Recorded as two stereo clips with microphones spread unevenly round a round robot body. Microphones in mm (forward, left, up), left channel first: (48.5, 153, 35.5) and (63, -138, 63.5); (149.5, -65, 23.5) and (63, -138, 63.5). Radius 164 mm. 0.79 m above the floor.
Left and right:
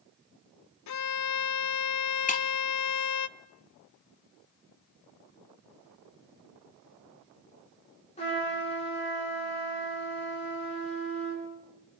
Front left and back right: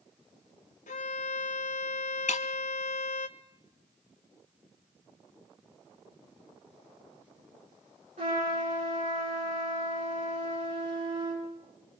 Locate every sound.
0.9 s a violin: 80° left, 0.6 m
2.3 s breaking glass: 30° left, 1.0 m
8.2 s a trumpet: 165° left, 6.5 m